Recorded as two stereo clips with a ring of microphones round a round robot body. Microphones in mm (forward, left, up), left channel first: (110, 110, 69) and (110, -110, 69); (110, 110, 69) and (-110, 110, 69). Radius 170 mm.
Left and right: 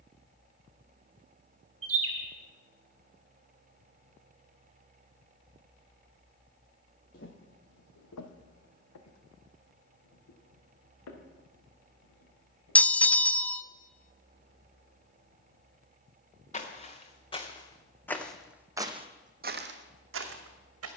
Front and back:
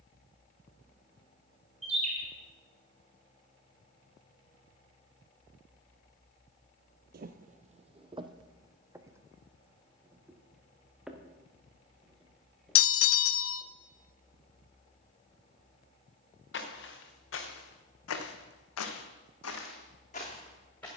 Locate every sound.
1.8 s a bird: 115° right, 1.9 m
7.1 s footsteps: 145° left, 0.6 m; by 13.8 s 90° left, 3.5 m
12.8 s a bell: 5° left, 0.5 m
16.5 s footsteps: 30° left, 2 m; by 20.9 s 85° right, 1.6 m